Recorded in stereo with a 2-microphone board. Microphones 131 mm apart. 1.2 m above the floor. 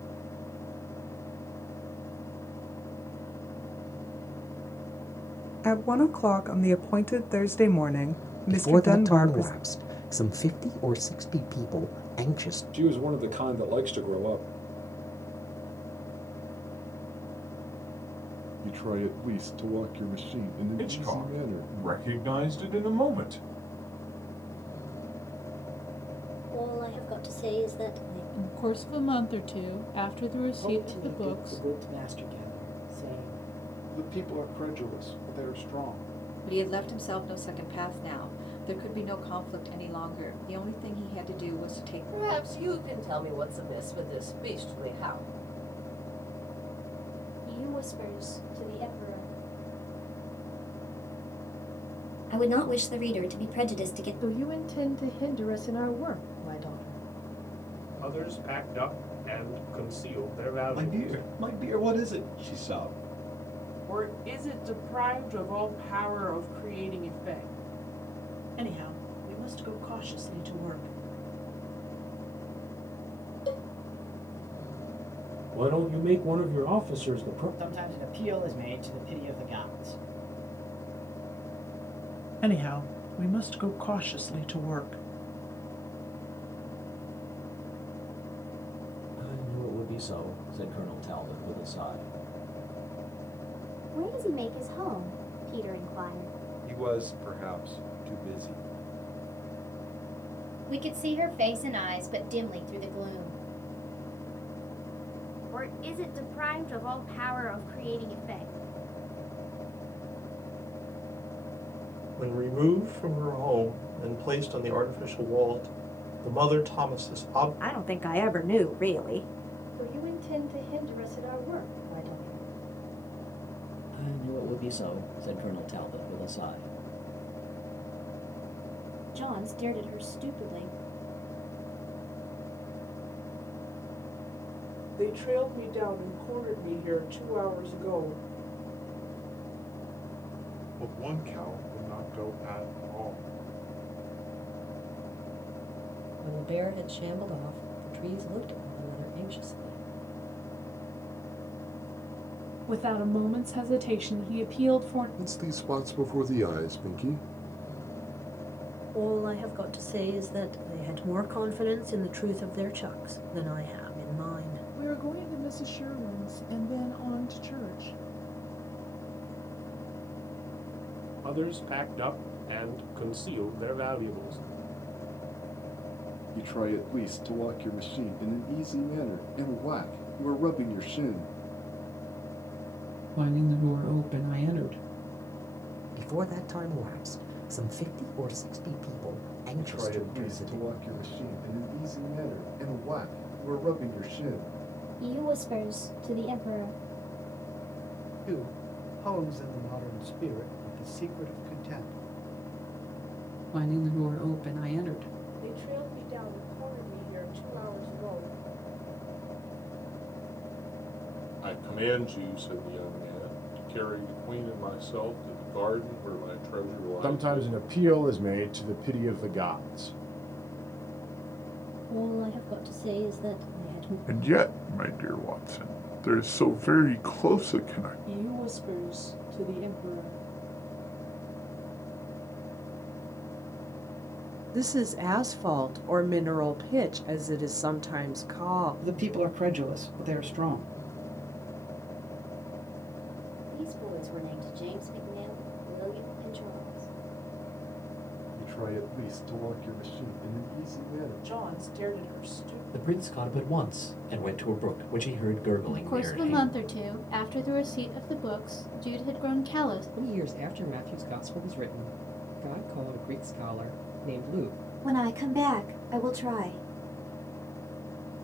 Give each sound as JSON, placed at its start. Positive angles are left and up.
{"t": 5.6, "sound": "a woman speaking", "side_deg": 20, "distance_m": 0.5}
{"t": 8.5, "sound": "a man speaking", "side_deg": 25, "distance_m": 0.6}
{"t": 12.7, "sound": "a man speaking", "side_deg": -75, "distance_m": 0.9}
{"t": 18.6, "sound": "a man speaking", "side_deg": -55, "distance_m": 0.8}
{"t": 20.8, "sound": "a man speaking", "side_deg": -35, "distance_m": 2.0}
{"t": 26.5, "sound": "a woman speaking", "side_deg": 45, "distance_m": 1.4}
{"t": 28.3, "sound": "a woman speaking", "side_deg": 45, "distance_m": 0.6}
{"t": 30.6, "sound": "a man speaking", "side_deg": -70, "distance_m": 1.4}
{"t": 33.9, "sound": "a man speaking", "side_deg": 35, "distance_m": 1.3}
{"t": 36.5, "sound": "a woman speaking", "side_deg": 40, "distance_m": 0.8}
{"t": 42.1, "sound": "a woman speaking", "side_deg": -40, "distance_m": 1.8}
{"t": 47.5, "sound": "a woman speaking", "side_deg": 50, "distance_m": 1.2}
{"t": 52.3, "sound": "a woman speaking", "side_deg": 70, "distance_m": 1.1}
{"t": 54.2, "sound": "a woman speaking", "side_deg": 30, "distance_m": 1.0}
{"t": 58.0, "sound": "a man speaking", "side_deg": 25, "distance_m": 1.5}
{"t": 60.7, "sound": "a man speaking", "side_deg": -65, "distance_m": 1.2}
{"t": 63.9, "sound": "a woman speaking", "side_deg": -5, "distance_m": 1.2}
{"t": 68.6, "sound": "a woman speaking", "side_deg": -85, "distance_m": 1.5}
{"t": 73.5, "sound": "a cowbell", "side_deg": 35, "distance_m": 0.6}
{"t": 75.5, "sound": "a man speaking", "side_deg": -60, "distance_m": 1.0}
{"t": 77.6, "sound": "a man speaking", "side_deg": -70, "distance_m": 1.7}
{"t": 82.4, "sound": "a woman speaking", "side_deg": 15, "distance_m": 0.9}
{"t": 89.2, "sound": "a man speaking", "side_deg": 35, "distance_m": 1.2}
{"t": 93.9, "sound": "a woman speaking", "side_deg": -25, "distance_m": 0.9}
{"t": 96.7, "sound": "a man speaking", "side_deg": -10, "distance_m": 0.7}
{"t": 100.7, "sound": "a woman speaking", "side_deg": -70, "distance_m": 1.2}
{"t": 105.5, "sound": "a woman speaking", "side_deg": 10, "distance_m": 0.8}
{"t": 112.2, "sound": "a man speaking", "side_deg": -20, "distance_m": 1.5}
{"t": 117.6, "sound": "a woman speaking", "side_deg": 15, "distance_m": 0.8}
{"t": 119.8, "sound": "a woman speaking", "side_deg": -65, "distance_m": 1.5}
{"t": 123.9, "sound": "a man speaking", "side_deg": 70, "distance_m": 0.7}
{"t": 129.2, "sound": "a woman speaking", "side_deg": -60, "distance_m": 1.3}
{"t": 135.0, "sound": "a woman speaking", "side_deg": -35, "distance_m": 1.7}
{"t": 140.8, "sound": "a man speaking", "side_deg": -10, "distance_m": 1.3}
{"t": 146.2, "sound": "a woman speaking", "side_deg": -45, "distance_m": 1.0}
{"t": 152.7, "sound": "a woman speaking", "side_deg": -60, "distance_m": 1.6}
{"t": 155.2, "sound": "a man speaking", "side_deg": -20, "distance_m": 0.8}
{"t": 158.9, "sound": "a woman speaking", "side_deg": -15, "distance_m": 0.8}
{"t": 164.8, "sound": "a woman speaking", "side_deg": 25, "distance_m": 0.7}
{"t": 171.2, "sound": "a man speaking", "side_deg": -40, "distance_m": 0.7}
{"t": 176.3, "sound": "a man speaking", "side_deg": 45, "distance_m": 1.1}
{"t": 183.2, "sound": "a woman speaking", "side_deg": -70, "distance_m": 0.8}
{"t": 186.0, "sound": "a man speaking", "side_deg": -25, "distance_m": 0.8}
{"t": 189.6, "sound": "a man speaking", "side_deg": -30, "distance_m": 1.6}
{"t": 195.0, "sound": "a woman speaking", "side_deg": -45, "distance_m": 0.9}
{"t": 198.3, "sound": "a man speaking", "side_deg": 5, "distance_m": 1.4}
{"t": 203.5, "sound": "a woman speaking", "side_deg": 0, "distance_m": 1.3}
{"t": 205.4, "sound": "a woman speaking", "side_deg": -35, "distance_m": 1.8}
{"t": 211.4, "sound": "a man speaking", "side_deg": 35, "distance_m": 1.4}
{"t": 217.0, "sound": "a man speaking", "side_deg": -35, "distance_m": 0.5}
{"t": 221.9, "sound": "a woman speaking", "side_deg": -40, "distance_m": 1.1}
{"t": 224.1, "sound": "a man speaking", "side_deg": 20, "distance_m": 0.5}
{"t": 228.1, "sound": "a woman speaking", "side_deg": -55, "distance_m": 1.7}
{"t": 234.5, "sound": "a woman speaking", "side_deg": -30, "distance_m": 0.6}
{"t": 238.8, "sound": "a man speaking", "side_deg": -75, "distance_m": 0.8}
{"t": 243.5, "sound": "a woman speaking", "side_deg": -40, "distance_m": 1.8}
{"t": 248.4, "sound": "a man speaking", "side_deg": 35, "distance_m": 1.6}
{"t": 251.2, "sound": "a woman speaking", "side_deg": -35, "distance_m": 1.9}
{"t": 252.7, "sound": "a man speaking", "side_deg": 85, "distance_m": 0.9}
{"t": 255.7, "sound": "a woman speaking", "side_deg": 35, "distance_m": 1.2}
{"t": 260.0, "sound": "a man speaking", "side_deg": -75, "distance_m": 0.6}
{"t": 264.8, "sound": "a woman speaking", "side_deg": -20, "distance_m": 1.7}